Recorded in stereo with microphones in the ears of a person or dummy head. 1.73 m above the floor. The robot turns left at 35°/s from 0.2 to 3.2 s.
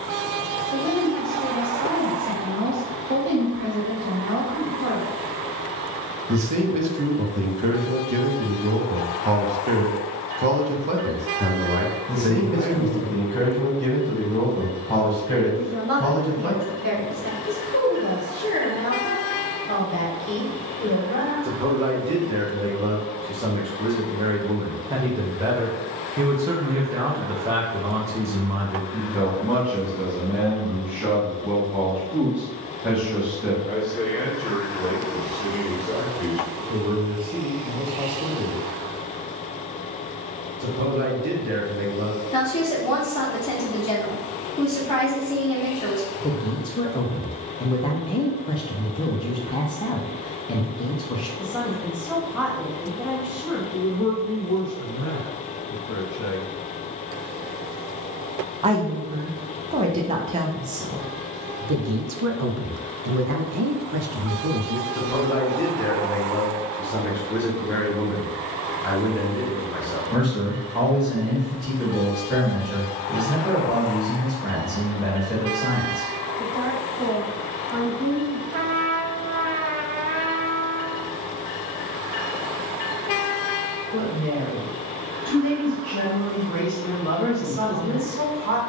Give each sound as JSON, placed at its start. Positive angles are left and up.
{"t": 0.7, "sound": "a woman speaking", "azimuth_deg": 25, "distance_m": 1.0}
{"t": 6.3, "sound": "a man speaking", "side_deg": -40, "distance_m": 0.7}
{"t": 12.1, "sound": "a man speaking", "side_deg": 15, "distance_m": 1.7}
{"t": 15.5, "sound": "a woman speaking", "side_deg": -50, "distance_m": 1.2}
{"t": 17.5, "sound": "a woman speaking", "side_deg": 40, "distance_m": 1.0}
{"t": 21.4, "sound": "a man speaking", "side_deg": -25, "distance_m": 0.8}
{"t": 24.9, "sound": "a man speaking", "side_deg": -15, "distance_m": 0.6}
{"t": 28.9, "sound": "a man speaking", "side_deg": -5, "distance_m": 1.1}
{"t": 33.7, "sound": "a man speaking", "side_deg": 25, "distance_m": 1.7}
{"t": 36.7, "sound": "a man speaking", "side_deg": -30, "distance_m": 0.6}
{"t": 40.6, "sound": "a man speaking", "side_deg": -45, "distance_m": 0.7}
{"t": 42.3, "sound": "a woman speaking", "side_deg": 20, "distance_m": 1.2}
{"t": 46.2, "sound": "a man speaking", "side_deg": 25, "distance_m": 0.6}
{"t": 51.4, "sound": "a woman speaking", "side_deg": -5, "distance_m": 1.0}
{"t": 53.7, "sound": "a man speaking", "side_deg": 80, "distance_m": 0.7}
{"t": 58.6, "sound": "a woman speaking", "side_deg": -25, "distance_m": 0.5}
{"t": 61.6, "sound": "a man speaking", "side_deg": -80, "distance_m": 0.6}
{"t": 64.9, "sound": "a man speaking", "side_deg": 10, "distance_m": 1.0}
{"t": 70.1, "sound": "a man speaking", "side_deg": -5, "distance_m": 1.4}
{"t": 76.4, "sound": "a woman speaking", "side_deg": -5, "distance_m": 1.4}
{"t": 78.5, "sound": "a trumpet", "side_deg": -45, "distance_m": 0.5}
{"t": 83.9, "sound": "a woman speaking", "side_deg": 40, "distance_m": 1.1}
{"t": 87.4, "sound": "a woman speaking", "side_deg": -50, "distance_m": 0.9}